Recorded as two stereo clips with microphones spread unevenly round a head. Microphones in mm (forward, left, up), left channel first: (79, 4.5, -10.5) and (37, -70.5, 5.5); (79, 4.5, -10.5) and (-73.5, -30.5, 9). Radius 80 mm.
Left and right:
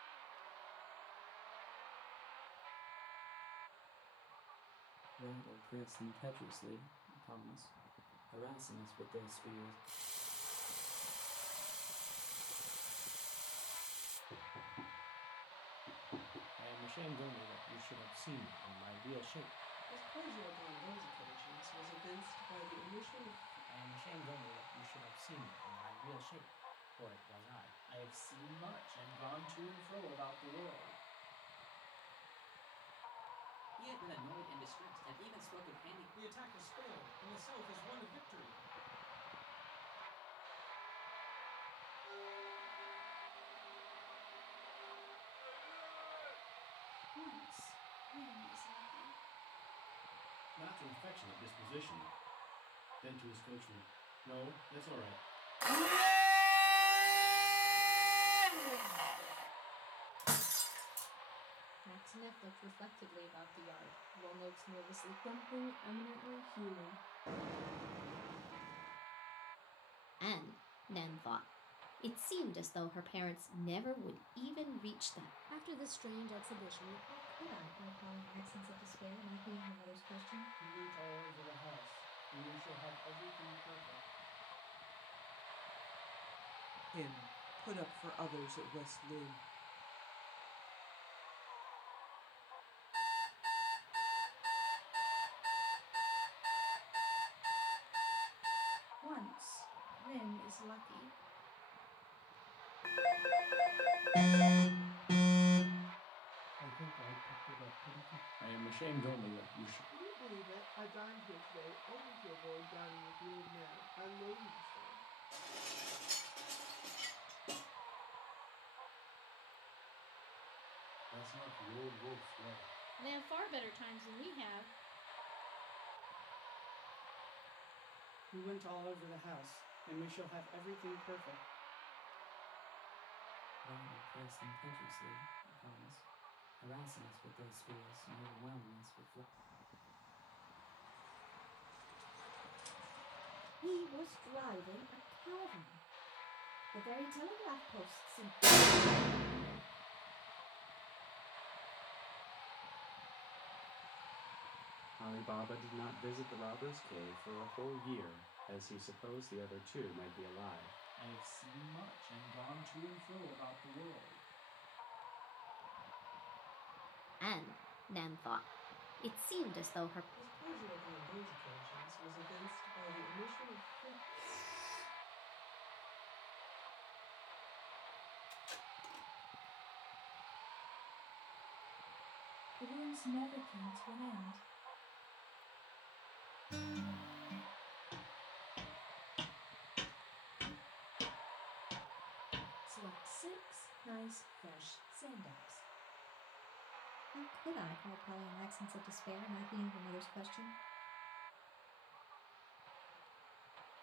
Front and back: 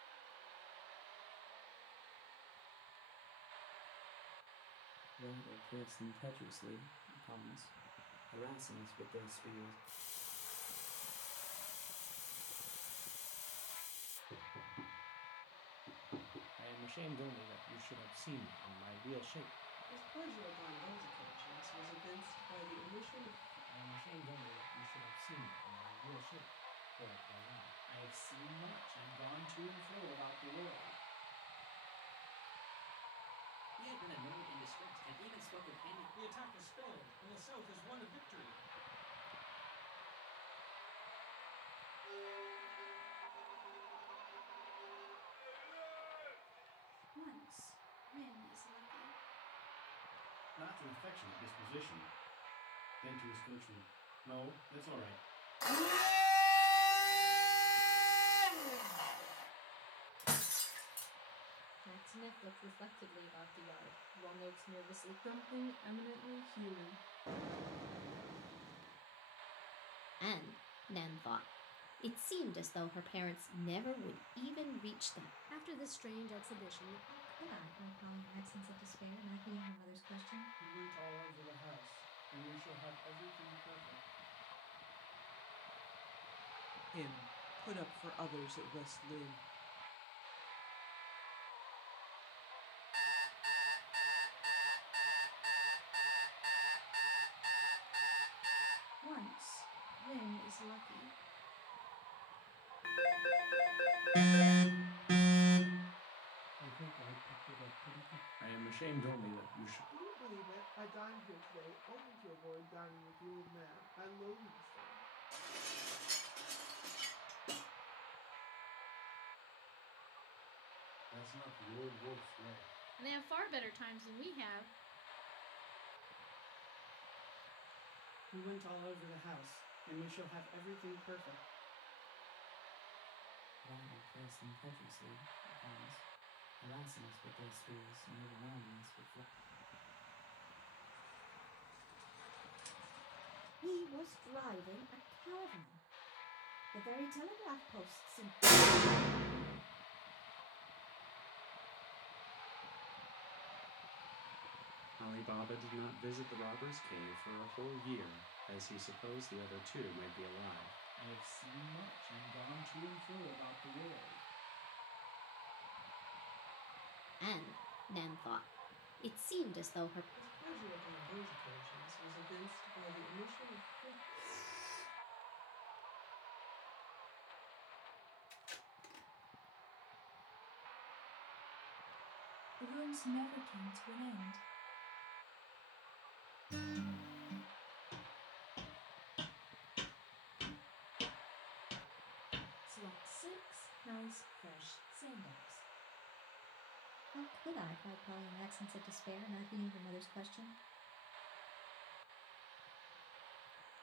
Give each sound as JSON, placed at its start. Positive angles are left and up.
{"t": 5.2, "sound": "a man speaking", "azimuth_deg": 55, "distance_m": 1.0}
{"t": 9.8, "sound": "a running tap", "azimuth_deg": -35, "distance_m": 0.5}
{"t": 14.3, "sound": "knocking", "azimuth_deg": -135, "distance_m": 2.5}
{"t": 16.6, "sound": "a man speaking", "azimuth_deg": -115, "distance_m": 0.7}
{"t": 19.9, "sound": "a woman speaking", "azimuth_deg": -80, "distance_m": 2.0}
{"t": 23.7, "sound": "a man speaking", "azimuth_deg": -30, "distance_m": 1.3}
{"t": 27.9, "sound": "a man speaking", "azimuth_deg": -140, "distance_m": 2.0}
{"t": 33.8, "sound": "a man speaking", "azimuth_deg": -130, "distance_m": 2.0}
{"t": 36.1, "sound": "a man speaking", "azimuth_deg": -80, "distance_m": 2.0}
{"t": 42.0, "sound": "a violin", "azimuth_deg": 130, "distance_m": 1.0}
{"t": 45.3, "sound": "singing", "azimuth_deg": 70, "distance_m": 1.2}
{"t": 47.1, "sound": "a woman speaking", "azimuth_deg": -140, "distance_m": 2.0}
{"t": 50.6, "sound": "a man speaking", "azimuth_deg": -120, "distance_m": 2.5}
{"t": 55.6, "sound": "a blender", "azimuth_deg": -45, "distance_m": 0.9}
{"t": 60.2, "sound": "breaking glass", "azimuth_deg": -70, "distance_m": 2.0}
{"t": 61.9, "sound": "a woman speaking", "azimuth_deg": -60, "distance_m": 1.6}
{"t": 65.2, "sound": "a woman speaking", "azimuth_deg": 180, "distance_m": 1.1}
{"t": 67.3, "sound": "an explosion", "azimuth_deg": -110, "distance_m": 0.6}
{"t": 70.2, "sound": "a woman speaking", "azimuth_deg": 70, "distance_m": 0.5}
{"t": 75.5, "sound": "a woman speaking", "azimuth_deg": -80, "distance_m": 0.6}
{"t": 77.1, "sound": "a woman speaking", "azimuth_deg": -160, "distance_m": 1.6}
{"t": 80.6, "sound": "a man speaking", "azimuth_deg": 130, "distance_m": 1.2}
{"t": 86.9, "sound": "a woman speaking", "azimuth_deg": -65, "distance_m": 0.5}
{"t": 92.9, "sound": "an alarm clock", "azimuth_deg": -155, "distance_m": 1.5}
{"t": 99.0, "sound": "a woman speaking", "azimuth_deg": -45, "distance_m": 1.5}
{"t": 102.8, "sound": "a phone ringing", "azimuth_deg": 0, "distance_m": 0.9}
{"t": 104.2, "sound": "an alarm", "azimuth_deg": 180, "distance_m": 1.4}
{"t": 106.6, "sound": "a man speaking", "azimuth_deg": 35, "distance_m": 1.6}
{"t": 108.4, "sound": "a man speaking", "azimuth_deg": 40, "distance_m": 1.0}
{"t": 109.9, "sound": "a woman speaking", "azimuth_deg": -95, "distance_m": 1.0}
{"t": 115.3, "sound": "dishes clattering", "azimuth_deg": -140, "distance_m": 1.6}
{"t": 121.1, "sound": "a man speaking", "azimuth_deg": -70, "distance_m": 1.7}
{"t": 123.0, "sound": "a woman speaking", "azimuth_deg": -135, "distance_m": 0.6}
{"t": 128.3, "sound": "a man speaking", "azimuth_deg": -115, "distance_m": 1.6}
{"t": 133.6, "sound": "a man speaking", "azimuth_deg": -125, "distance_m": 2.5}
{"t": 139.3, "sound": "crumpling", "azimuth_deg": -130, "distance_m": 2.5}
{"t": 143.6, "sound": "a woman speaking", "azimuth_deg": -95, "distance_m": 0.7}
{"t": 148.4, "sound": "a door slam", "azimuth_deg": -90, "distance_m": 1.9}
{"t": 155.0, "sound": "a man speaking", "azimuth_deg": 160, "distance_m": 1.0}
{"t": 161.0, "sound": "a man speaking", "azimuth_deg": -135, "distance_m": 2.5}
{"t": 167.2, "sound": "a woman speaking", "azimuth_deg": 10, "distance_m": 0.6}
{"t": 170.2, "sound": "a woman speaking", "azimuth_deg": -145, "distance_m": 1.8}
{"t": 174.1, "sound": "breathing", "azimuth_deg": -105, "distance_m": 1.8}
{"t": 178.3, "sound": "tape being pulled", "azimuth_deg": 50, "distance_m": 1.0}
{"t": 182.6, "sound": "a woman speaking", "azimuth_deg": 175, "distance_m": 0.9}
{"t": 186.5, "sound": "a guitar", "azimuth_deg": -135, "distance_m": 2.5}
{"t": 187.9, "sound": "footsteps", "azimuth_deg": -65, "distance_m": 1.7}
{"t": 192.7, "sound": "a woman speaking", "azimuth_deg": -70, "distance_m": 1.6}
{"t": 197.1, "sound": "a woman speaking", "azimuth_deg": -105, "distance_m": 0.8}